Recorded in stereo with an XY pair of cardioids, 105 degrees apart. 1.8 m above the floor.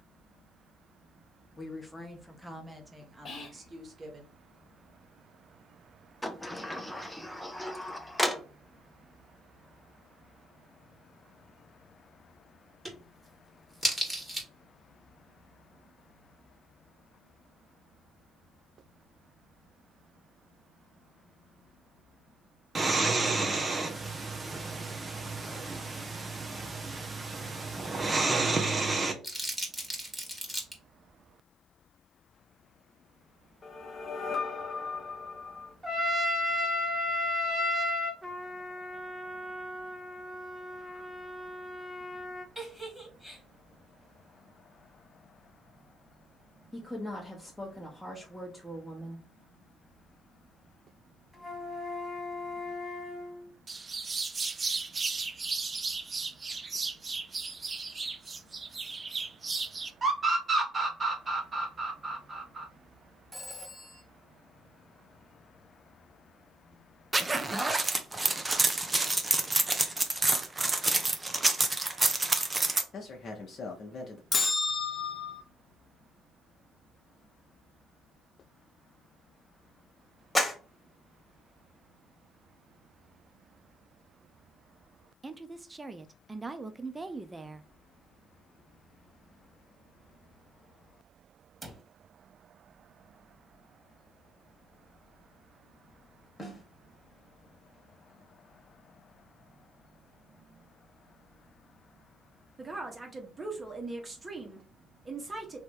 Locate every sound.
1.6 s a woman speaking: 25° left, 1.2 m; by 4.2 s 35° right, 1.6 m
3.2 s whispering: 40° left, 1.4 m
6.2 s a sliding door: 10° left, 0.7 m
12.8 s a crack: 10° right, 1.9 m
22.8 s snoring: 25° right, 0.9 m
29.2 s crumpling: 5° right, 1.8 m
33.6 s a whoosh: 40° left, 0.8 m
35.8 s a trumpet: 5° right, 2 m
38.2 s a trumpet: 15° right, 1.1 m
42.5 s a giggle: 5° left, 1.8 m
46.7 s a woman speaking: 5° left, 1.2 m
51.3 s a flute: 5° left, 1.9 m
53.7 s a bird: 25° right, 0.5 m
60.0 s a scream: 25° right, 1.6 m
63.3 s a phone ringing: 10° right, 2 m
67.1 s a zipper: 15° right, 0.8 m
72.9 s a man speaking: 50° left, 0.8 m
74.3 s a bell: 30° left, 0.8 m
80.3 s a clap: 15° left, 1.6 m
85.2 s a woman speaking: 15° right, 0.5 m
91.6 s a cupboard door: 30° right, 1.8 m
96.4 s a snare drum: 30° left, 1.5 m
102.6 s a woman speaking: 20° right, 1.5 m